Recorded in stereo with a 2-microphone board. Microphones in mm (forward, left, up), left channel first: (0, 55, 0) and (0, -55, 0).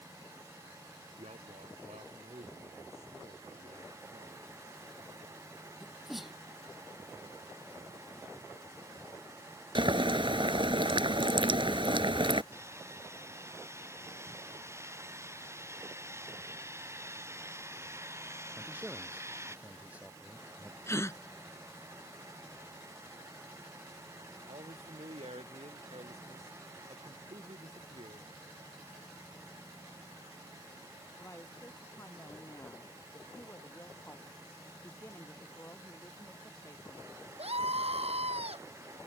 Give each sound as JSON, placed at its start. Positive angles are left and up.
{"t": 1.2, "sound": "a man speaking", "side_deg": -75}
{"t": 5.8, "sound": "a sneeze", "side_deg": -5}
{"t": 9.8, "sound": "boiling", "side_deg": -50}
{"t": 12.5, "sound": "sawing", "side_deg": -25}
{"t": 18.6, "sound": "a man speaking", "side_deg": -15}
{"t": 20.9, "sound": "a gasp", "side_deg": 25}
{"t": 24.5, "sound": "a man speaking", "side_deg": -70}
{"t": 31.2, "sound": "a woman speaking", "side_deg": 20}
{"t": 37.4, "sound": "a scream", "side_deg": -60}